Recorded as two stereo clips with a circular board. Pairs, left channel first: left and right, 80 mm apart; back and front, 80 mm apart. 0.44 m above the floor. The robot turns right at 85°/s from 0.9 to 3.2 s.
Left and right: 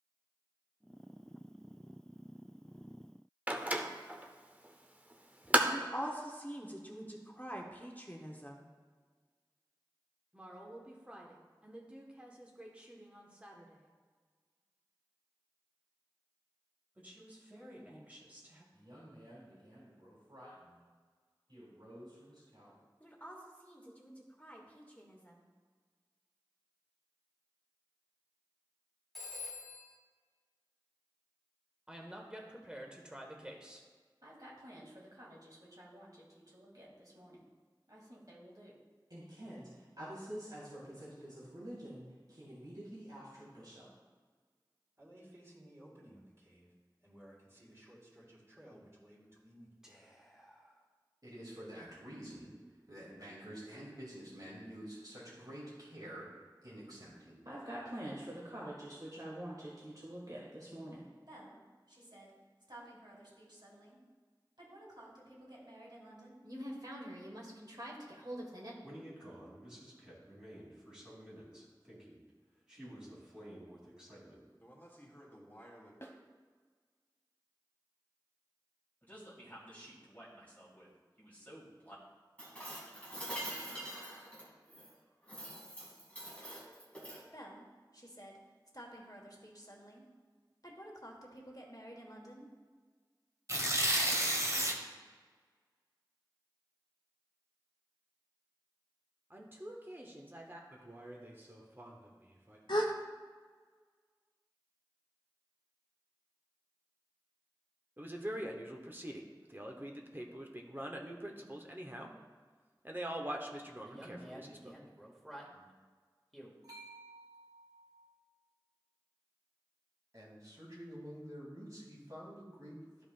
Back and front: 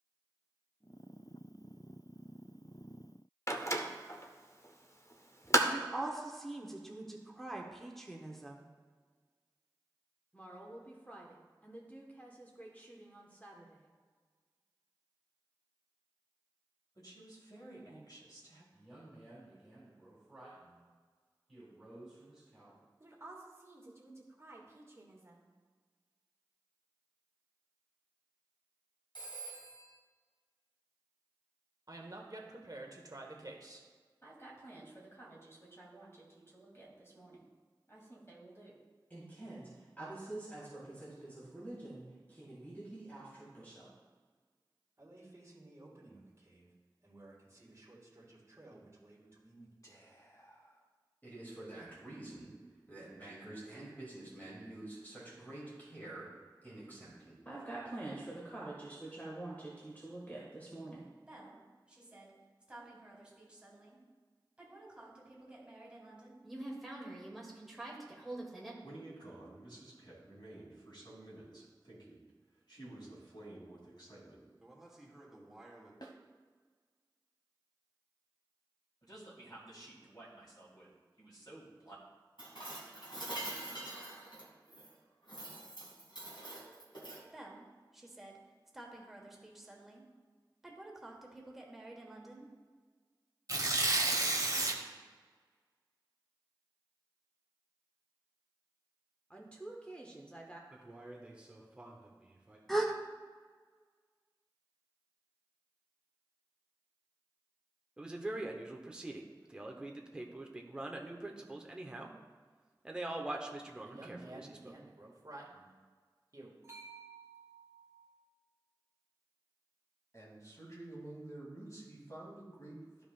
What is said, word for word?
It also seems that you would decry patriotism. Tomorrow will be Friday, and the Duke has his great shooting on Saturday. But she was very anxious to have... The young man began to grow frightened. He arose from his couch. But it also seems that you would decry patriotism. I am not yet prepared to try the case. I've got plans for the cottages which I wanted you to look at this morning. I think they will do. In Kent, abbesses as representatives of religion came immediately after Bishop. I lay facing the opening of the cave, and where I could see the short stretch of trail which lay between me. It is for that reason that bankers and businessmen use such great care in exempting. I've got plans for the cottages which I wanted you to look at this morning. Belle, she said, stopping her other speech suddenly. At one o'clock do people get married in London? You have found her. You must contrive to get hold of the net. When he had gone, Missus Pett remained for some minutes, thinking. She was aflame with excitement. Though unless he heard the wireless... Just let me have the sheet to wipe myself with. He was so blunt. Belle, she said, stopping her other speech suddenly. At what o'clock do people get married in London? On two occasions I've asked... But why are they so fond of me if I... It was a very unusual proceeding. They all agreed that the paper was being run on new principles anyhow, and they all watched Mister Norman Young carefully as he spoke. To grow frightened. You. And searching among their roots, he found a great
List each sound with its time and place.
3.5 s a door slam: 150° right, 0.6 m
5.7 s a woman speaking: 100° left, 0.8 m
10.3 s a woman speaking: 140° right, 1.0 m
16.9 s a woman speaking: 155° right, 2.5 m
18.7 s a man speaking: 95° right, 3.5 m
23.0 s a woman speaking: 30° left, 1.5 m
29.1 s a phone ringing: straight behind, 1.8 m
31.9 s a woman speaking: 15° right, 1.1 m
34.2 s a woman speaking: 125° right, 2 m
39.1 s a woman speaking: 110° right, 3 m
45.0 s a man speaking: 45° right, 2 m
49.8 s whispering: 170° right, 1.7 m
51.2 s a man speaking: 115° right, 2 m
57.5 s a woman speaking: 115° right, 1.4 m
61.3 s a woman speaking: 75° right, 2.5 m
66.4 s a woman speaking: 90° right, 1.8 m
68.8 s a man speaking: 170° right, 3.5 m
74.6 s a man speaking: 80° left, 1.5 m
76.0 s a snare drum: 150° left, 0.9 m
79.0 s a man speaking: 160° left, 2.5 m
82.4 s dishes clattering: 165° left, 2.5 m
87.3 s a woman speaking: 85° left, 1.2 m
93.5 s tearing paper: 40° right, 0.9 m
99.3 s a woman speaking: 120° right, 0.8 m
100.7 s a man speaking: 60° right, 1.1 m
102.7 s a gasp: 95° left, 0.8 m
108.0 s a man speaking: 65° right, 0.8 m
113.8 s a man speaking: straight ahead, 1.5 m
116.6 s a bell: 55° right, 1.5 m
120.1 s a man speaking: 135° right, 2.5 m